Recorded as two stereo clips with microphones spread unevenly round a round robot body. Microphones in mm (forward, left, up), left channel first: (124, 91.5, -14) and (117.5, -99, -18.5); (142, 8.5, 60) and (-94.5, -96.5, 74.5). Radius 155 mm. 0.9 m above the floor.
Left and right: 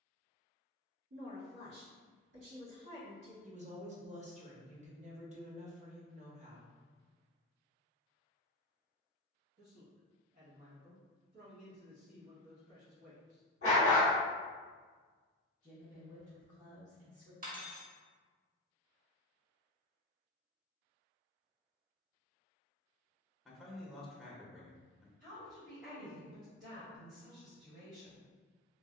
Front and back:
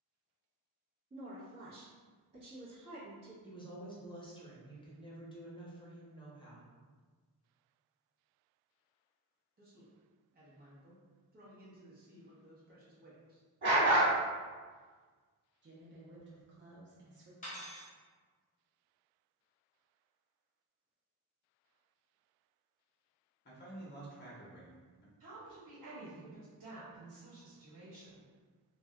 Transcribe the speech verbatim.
Nora flushed, but she was heartened to... He was always blustering. You could never do enough for him nohow. Just look, added Michael, throwing into the sea one of those precious wares. Jin had been whipped with clubs and swift... I finally lost track of Rick. I'm... How could it be anything but damp in such a situation?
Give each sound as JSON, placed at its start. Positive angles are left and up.
{"t": 1.1, "sound": "a woman speaking", "azimuth_deg": -90, "distance_m": 1.7}
{"t": 3.4, "sound": "a woman speaking", "azimuth_deg": -45, "distance_m": 1.0}
{"t": 9.6, "sound": "a man speaking", "azimuth_deg": -115, "distance_m": 1.2}
{"t": 13.6, "sound": "a dog barking", "azimuth_deg": 150, "distance_m": 0.9}
{"t": 15.6, "sound": "a woman speaking", "azimuth_deg": -145, "distance_m": 0.7}
{"t": 17.4, "sound": "cutlery clinking", "azimuth_deg": -40, "distance_m": 1.0}
{"t": 23.4, "sound": "a man speaking", "azimuth_deg": -5, "distance_m": 0.9}
{"t": 25.2, "sound": "a woman speaking", "azimuth_deg": -150, "distance_m": 1.2}